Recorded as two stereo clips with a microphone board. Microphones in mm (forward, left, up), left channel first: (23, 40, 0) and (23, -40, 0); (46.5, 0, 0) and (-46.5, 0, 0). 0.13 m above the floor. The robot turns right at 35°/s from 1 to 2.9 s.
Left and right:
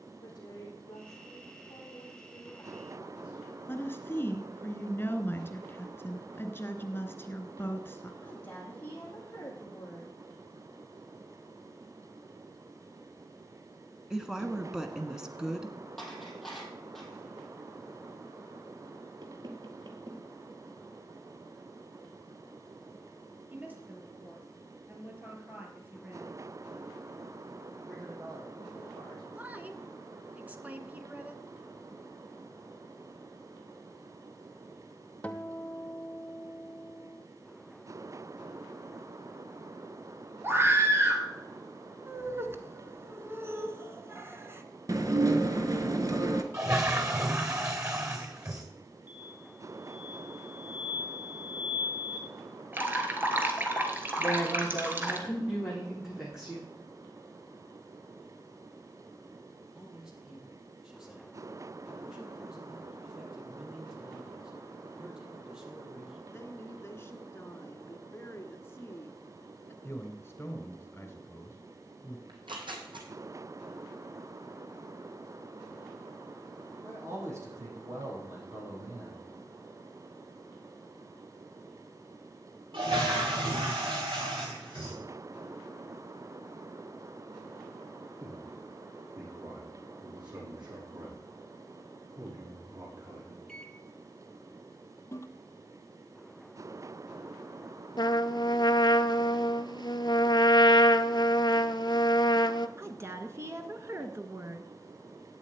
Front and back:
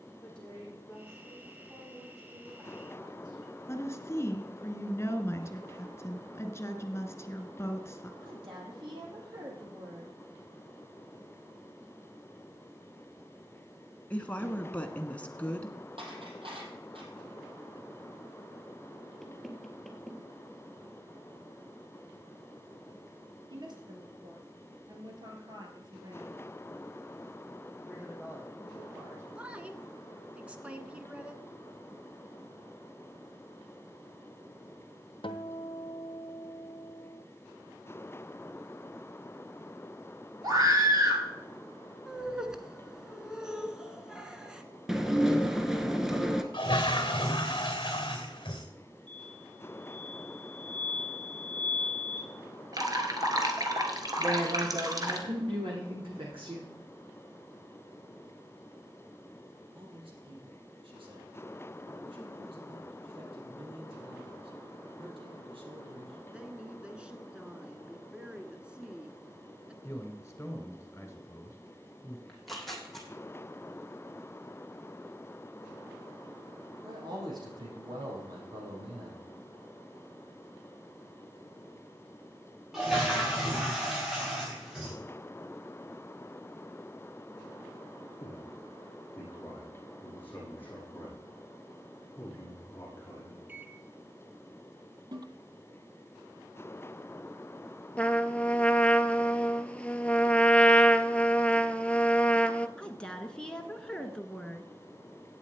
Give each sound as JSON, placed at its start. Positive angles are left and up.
{"t": 0.2, "sound": "a woman speaking", "azimuth_deg": 80, "distance_m": 7.5}
{"t": 3.7, "sound": "a woman speaking", "azimuth_deg": 45, "distance_m": 1.4}
{"t": 8.2, "sound": "a woman speaking", "azimuth_deg": 155, "distance_m": 4.5}
{"t": 14.1, "sound": "a woman speaking", "azimuth_deg": -25, "distance_m": 1.1}
{"t": 16.0, "sound": "dishes clattering", "azimuth_deg": 175, "distance_m": 3.0}
{"t": 19.2, "sound": "knocking", "azimuth_deg": -85, "distance_m": 2.0}
{"t": 23.5, "sound": "a woman speaking", "azimuth_deg": -155, "distance_m": 3.5}
{"t": 27.9, "sound": "a man speaking", "azimuth_deg": -115, "distance_m": 5.5}
{"t": 29.4, "sound": "a woman speaking", "azimuth_deg": -125, "distance_m": 1.1}
{"t": 35.2, "sound": "a guitar", "azimuth_deg": 15, "distance_m": 0.9}
{"t": 40.4, "sound": "a scream", "azimuth_deg": -145, "distance_m": 3.0}
{"t": 42.1, "sound": "laughter", "azimuth_deg": -100, "distance_m": 1.2}
{"t": 44.9, "sound": "dishes clattering", "azimuth_deg": -95, "distance_m": 1.4}
{"t": 46.5, "sound": "a toilet flushing", "azimuth_deg": -40, "distance_m": 2.5}
{"t": 49.1, "sound": "an explosion", "azimuth_deg": -155, "distance_m": 2.5}
{"t": 52.7, "sound": "dripping", "azimuth_deg": -150, "distance_m": 1.9}
{"t": 54.2, "sound": "a woman speaking", "azimuth_deg": -175, "distance_m": 9.0}
{"t": 59.7, "sound": "a man speaking", "azimuth_deg": -170, "distance_m": 4.5}
{"t": 66.3, "sound": "a woman speaking", "azimuth_deg": 110, "distance_m": 1.4}
{"t": 69.8, "sound": "a man speaking", "azimuth_deg": 45, "distance_m": 1.3}
{"t": 72.3, "sound": "tearing paper", "azimuth_deg": -85, "distance_m": 2.5}
{"t": 76.8, "sound": "a man speaking", "azimuth_deg": -145, "distance_m": 6.0}
{"t": 82.7, "sound": "a toilet flushing", "azimuth_deg": -95, "distance_m": 5.5}
{"t": 88.2, "sound": "a man speaking", "azimuth_deg": -70, "distance_m": 7.5}
{"t": 93.5, "sound": "a microwave", "azimuth_deg": 155, "distance_m": 0.9}
{"t": 95.1, "sound": "a toilet flushing", "azimuth_deg": 140, "distance_m": 0.9}
{"t": 98.0, "sound": "a trumpet", "azimuth_deg": 75, "distance_m": 0.5}
{"t": 102.8, "sound": "a woman speaking", "azimuth_deg": -70, "distance_m": 1.3}